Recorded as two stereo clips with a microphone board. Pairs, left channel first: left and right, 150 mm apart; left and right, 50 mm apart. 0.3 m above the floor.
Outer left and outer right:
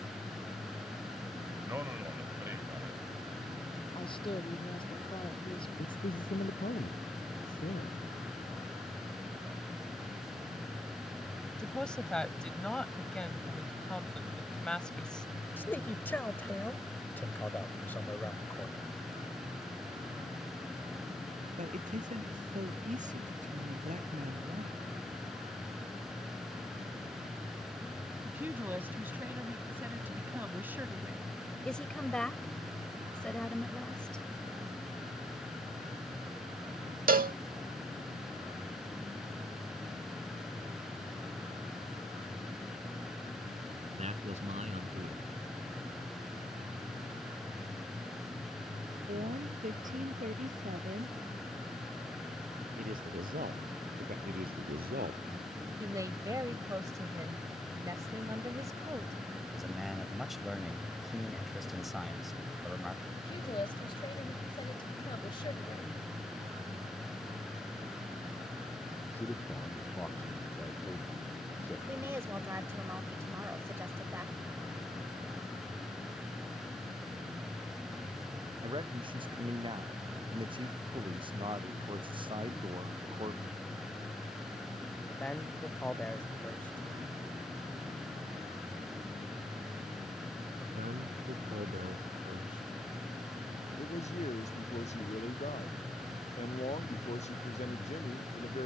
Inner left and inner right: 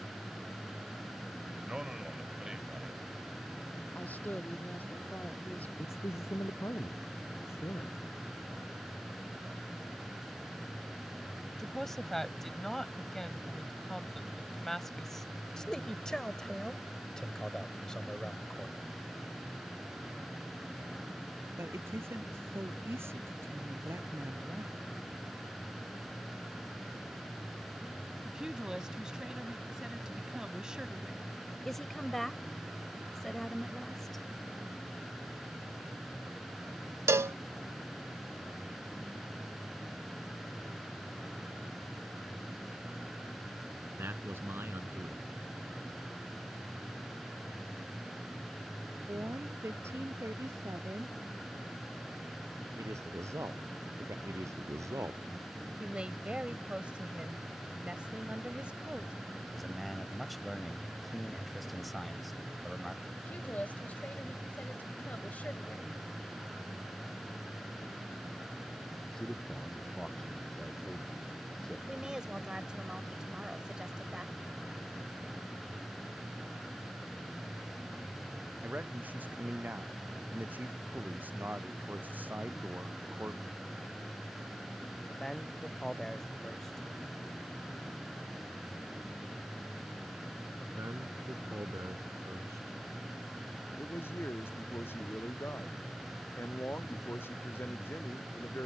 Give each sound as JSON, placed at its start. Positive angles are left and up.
{"t": 1.6, "sound": "a man speaking", "side_deg": -15}
{"t": 4.0, "sound": "a woman speaking", "side_deg": 35}
{"t": 5.8, "sound": "a man speaking", "side_deg": 65}
{"t": 11.6, "sound": "a woman speaking", "side_deg": 5}
{"t": 15.6, "sound": "a man speaking", "side_deg": 15}
{"t": 21.6, "sound": "a man speaking", "side_deg": -55}
{"t": 28.2, "sound": "a woman speaking", "side_deg": -15}
{"t": 31.6, "sound": "a woman speaking", "side_deg": 5}
{"t": 37.1, "sound": "a cowbell", "side_deg": -70}
{"t": 44.0, "sound": "a man speaking", "side_deg": -50}
{"t": 49.1, "sound": "a woman speaking", "side_deg": -60}
{"t": 52.8, "sound": "a man speaking", "side_deg": -70}
{"t": 54.2, "sound": "a man speaking", "side_deg": -80}
{"t": 55.8, "sound": "a woman speaking", "side_deg": -20}
{"t": 59.5, "sound": "a man speaking", "side_deg": 0}
{"t": 63.2, "sound": "a woman speaking", "side_deg": 35}
{"t": 69.1, "sound": "a man speaking", "side_deg": 15}
{"t": 71.9, "sound": "a woman speaking", "side_deg": -15}
{"t": 78.6, "sound": "a man speaking", "side_deg": -35}
{"t": 85.2, "sound": "a man speaking", "side_deg": 10}
{"t": 90.8, "sound": "a man speaking", "side_deg": -70}
{"t": 93.8, "sound": "a man speaking", "side_deg": 50}